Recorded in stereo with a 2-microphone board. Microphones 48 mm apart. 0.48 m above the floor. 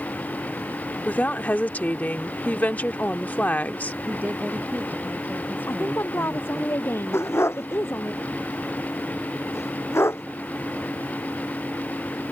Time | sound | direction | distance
1.1 | a woman speaking | 30° left (ahead or behind) | ?
4.1 | a woman speaking | 30° right (ahead or behind) | ?
5.7 | a woman speaking | 50° left (ahead or behind) | ?
7.1 | a dog barking | 60° left (ahead or behind) | ?